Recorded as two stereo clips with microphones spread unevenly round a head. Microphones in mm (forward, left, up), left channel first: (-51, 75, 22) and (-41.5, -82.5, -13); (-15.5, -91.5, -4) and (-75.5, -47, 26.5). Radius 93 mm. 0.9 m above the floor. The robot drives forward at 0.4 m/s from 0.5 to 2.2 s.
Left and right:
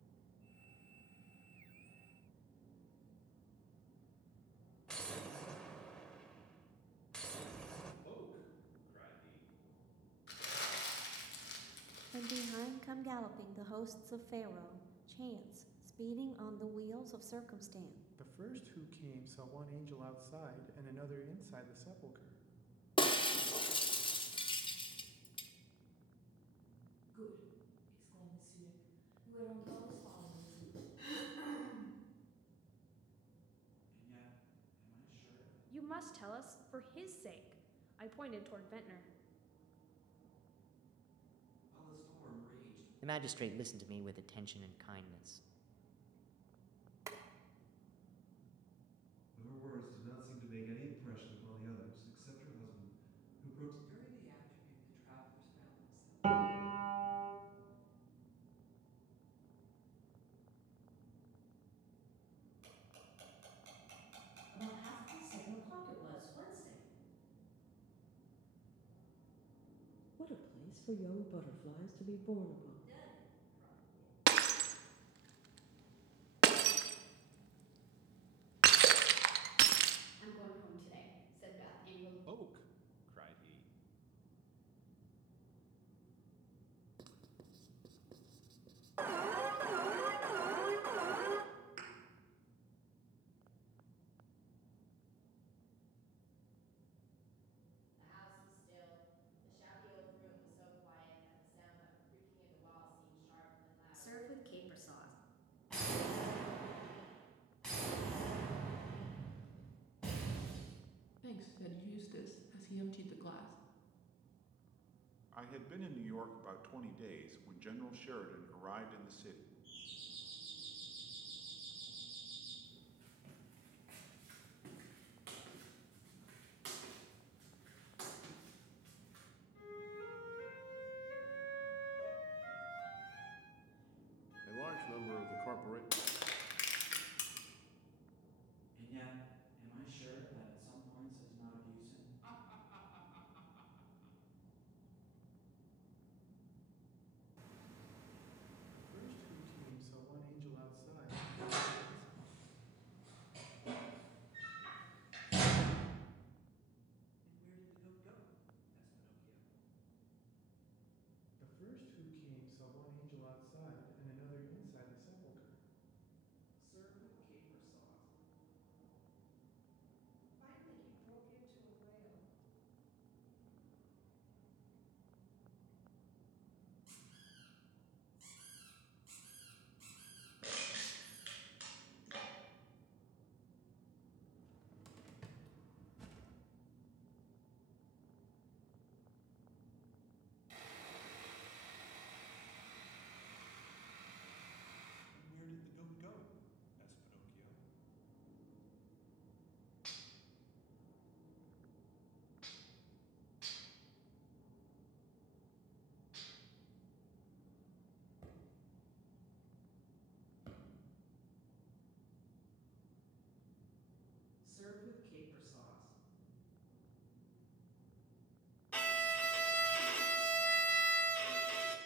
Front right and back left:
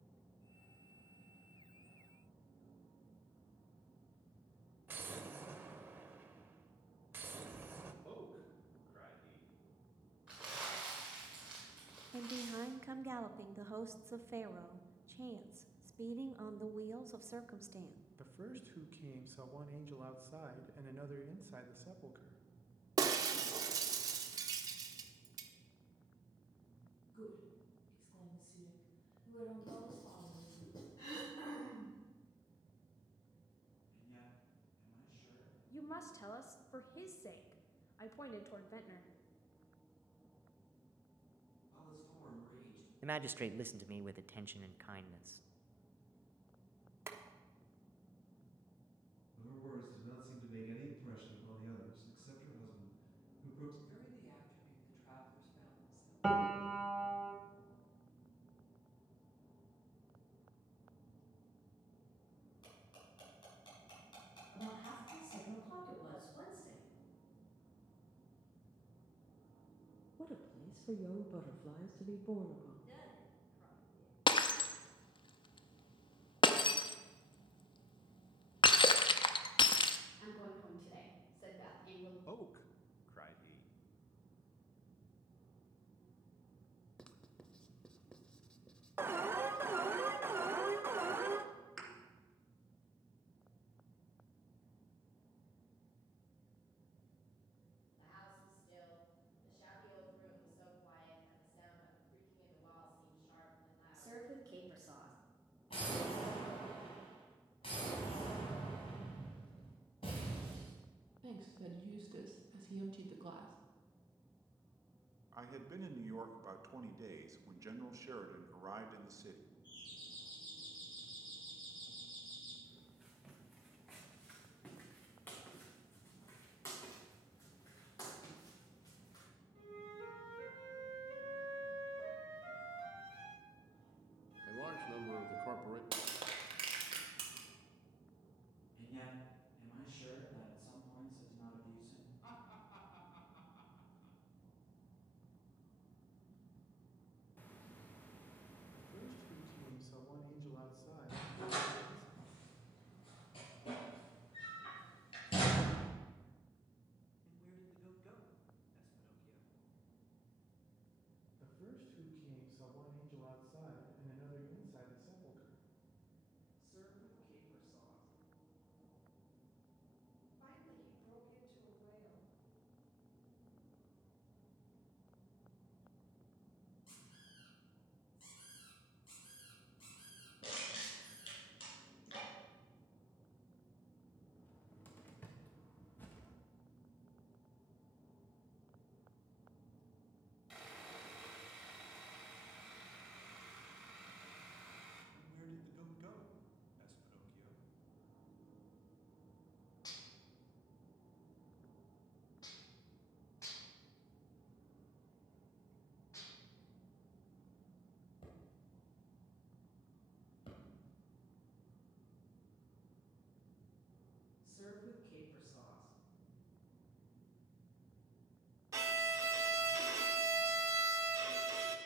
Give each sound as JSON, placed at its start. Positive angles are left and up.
{"t": 4.9, "sound": "an explosion", "azimuth_deg": 165, "distance_m": 0.8}
{"t": 8.0, "sound": "a man speaking", "azimuth_deg": 40, "distance_m": 3.5}
{"t": 10.3, "sound": "crumpling", "azimuth_deg": 65, "distance_m": 1.4}
{"t": 12.1, "sound": "a woman speaking", "azimuth_deg": -150, "distance_m": 0.9}
{"t": 18.2, "sound": "a man speaking", "azimuth_deg": -140, "distance_m": 1.1}
{"t": 23.0, "sound": "breaking glass", "azimuth_deg": 140, "distance_m": 0.7}
{"t": 27.1, "sound": "a woman speaking", "azimuth_deg": -5, "distance_m": 5.5}
{"t": 29.6, "sound": "writing", "azimuth_deg": -60, "distance_m": 6.0}
{"t": 31.0, "sound": "throat clearing", "azimuth_deg": 25, "distance_m": 2.5}
{"t": 33.9, "sound": "a man speaking", "azimuth_deg": 10, "distance_m": 2.5}
{"t": 35.7, "sound": "a woman speaking", "azimuth_deg": -5, "distance_m": 0.7}
{"t": 41.7, "sound": "a man speaking", "azimuth_deg": -40, "distance_m": 5.5}
{"t": 43.0, "sound": "a man speaking", "azimuth_deg": -140, "distance_m": 0.6}
{"t": 47.1, "sound": "boiling", "azimuth_deg": -160, "distance_m": 1.2}
{"t": 49.4, "sound": "a man speaking", "azimuth_deg": 5, "distance_m": 5.5}
{"t": 53.9, "sound": "a woman speaking", "azimuth_deg": -75, "distance_m": 6.0}
{"t": 56.2, "sound": "a piano", "azimuth_deg": -135, "distance_m": 1.7}
{"t": 62.6, "sound": "cutlery clinking", "azimuth_deg": -50, "distance_m": 6.0}
{"t": 64.5, "sound": "a woman speaking", "azimuth_deg": -30, "distance_m": 5.5}
{"t": 70.2, "sound": "a woman speaking", "azimuth_deg": 30, "distance_m": 0.6}
{"t": 72.8, "sound": "a woman speaking", "azimuth_deg": -105, "distance_m": 3.5}
{"t": 74.3, "sound": "breaking glass", "azimuth_deg": -45, "distance_m": 0.6}
{"t": 80.2, "sound": "a woman speaking", "azimuth_deg": 30, "distance_m": 3.0}
{"t": 82.3, "sound": "a man speaking", "azimuth_deg": -45, "distance_m": 0.7}
{"t": 87.0, "sound": "writing", "azimuth_deg": -145, "distance_m": 0.7}
{"t": 89.0, "sound": "an alarm", "azimuth_deg": -140, "distance_m": 0.8}
{"t": 91.8, "sound": "a thud", "azimuth_deg": -130, "distance_m": 2.5}
{"t": 98.0, "sound": "a woman speaking", "azimuth_deg": -20, "distance_m": 3.0}
{"t": 103.9, "sound": "a woman speaking", "azimuth_deg": 70, "distance_m": 1.8}
{"t": 105.7, "sound": "an explosion", "azimuth_deg": 10, "distance_m": 2.0}
{"t": 111.2, "sound": "a woman speaking", "azimuth_deg": 100, "distance_m": 1.0}
{"t": 115.3, "sound": "a man speaking", "azimuth_deg": -160, "distance_m": 1.3}
{"t": 119.6, "sound": "a doorbell", "azimuth_deg": -30, "distance_m": 6.5}
{"t": 122.6, "sound": "footsteps", "azimuth_deg": -140, "distance_m": 4.5}
{"t": 129.6, "sound": "a flute", "azimuth_deg": 105, "distance_m": 2.0}
{"t": 134.5, "sound": "a man speaking", "azimuth_deg": 175, "distance_m": 1.1}
{"t": 135.9, "sound": "crushing", "azimuth_deg": 95, "distance_m": 1.0}
{"t": 138.8, "sound": "a man speaking", "azimuth_deg": -40, "distance_m": 3.5}
{"t": 142.2, "sound": "laughter", "azimuth_deg": -70, "distance_m": 4.5}
{"t": 147.4, "sound": "a hiss", "azimuth_deg": -35, "distance_m": 1.1}
{"t": 148.7, "sound": "a man speaking", "azimuth_deg": -65, "distance_m": 2.5}
{"t": 151.1, "sound": "a dog barking", "azimuth_deg": -20, "distance_m": 4.5}
{"t": 157.2, "sound": "a man speaking", "azimuth_deg": -120, "distance_m": 2.5}
{"t": 161.4, "sound": "a man speaking", "azimuth_deg": 45, "distance_m": 2.5}
{"t": 166.6, "sound": "a woman speaking", "azimuth_deg": 40, "distance_m": 1.7}
{"t": 170.4, "sound": "a woman speaking", "azimuth_deg": -25, "distance_m": 4.5}
{"t": 176.9, "sound": "a squeak", "azimuth_deg": -25, "distance_m": 5.0}
{"t": 180.4, "sound": "crushing", "azimuth_deg": 0, "distance_m": 2.5}
{"t": 184.3, "sound": "a cupboard door", "azimuth_deg": -10, "distance_m": 1.2}
{"t": 190.5, "sound": "sawing", "azimuth_deg": -125, "distance_m": 5.0}
{"t": 195.1, "sound": "a man speaking", "azimuth_deg": 140, "distance_m": 1.5}
{"t": 199.8, "sound": "dishes clattering", "azimuth_deg": 5, "distance_m": 0.9}
{"t": 203.4, "sound": "dishes clattering", "azimuth_deg": -85, "distance_m": 4.5}
{"t": 208.2, "sound": "hammering", "azimuth_deg": -10, "distance_m": 2.0}
{"t": 214.4, "sound": "a woman speaking", "azimuth_deg": -15, "distance_m": 6.5}
{"t": 218.7, "sound": "a violin", "azimuth_deg": 170, "distance_m": 1.6}